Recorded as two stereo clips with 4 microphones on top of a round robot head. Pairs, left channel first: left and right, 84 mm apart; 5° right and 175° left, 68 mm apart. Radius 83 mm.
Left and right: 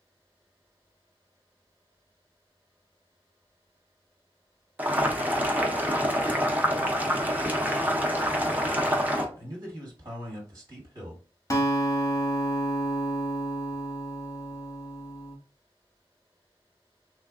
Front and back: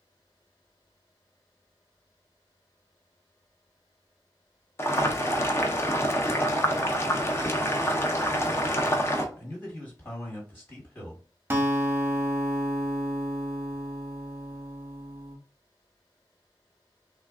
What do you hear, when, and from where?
4.8 s boiling: 30° right, 0.7 m
9.3 s a man speaking: 50° right, 1.6 m
11.5 s a guitar: 125° left, 1.0 m